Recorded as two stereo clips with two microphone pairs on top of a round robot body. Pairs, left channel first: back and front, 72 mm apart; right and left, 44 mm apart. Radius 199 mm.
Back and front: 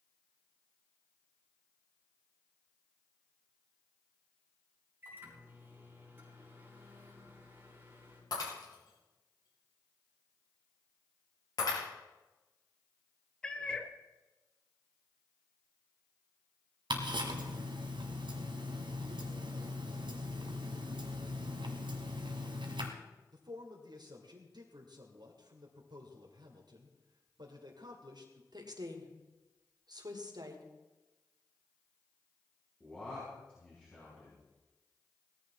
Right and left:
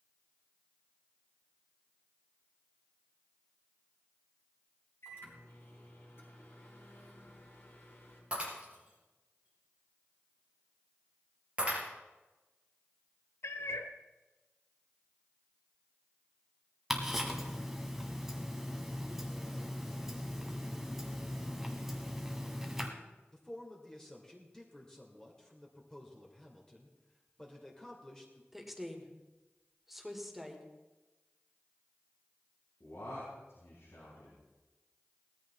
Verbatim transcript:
The assumption differed somewhat from the proposal of Hamilton, but it accomplished... Sixteen. Swiss state. What? He shouted.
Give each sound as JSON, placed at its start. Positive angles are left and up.
{"t": 5.0, "sound": "a microwave", "azimuth_deg": -65, "distance_m": 4.5}
{"t": 8.3, "sound": "breaking glass", "azimuth_deg": 155, "distance_m": 7.0}
{"t": 13.4, "sound": "a cat meowing", "azimuth_deg": -105, "distance_m": 1.1}
{"t": 16.9, "sound": "ticking", "azimuth_deg": 5, "distance_m": 1.6}
{"t": 23.3, "sound": "a man speaking", "azimuth_deg": -15, "distance_m": 2.5}
{"t": 28.5, "sound": "a woman speaking", "azimuth_deg": 5, "distance_m": 2.5}
{"t": 32.8, "sound": "a man speaking", "azimuth_deg": -105, "distance_m": 5.5}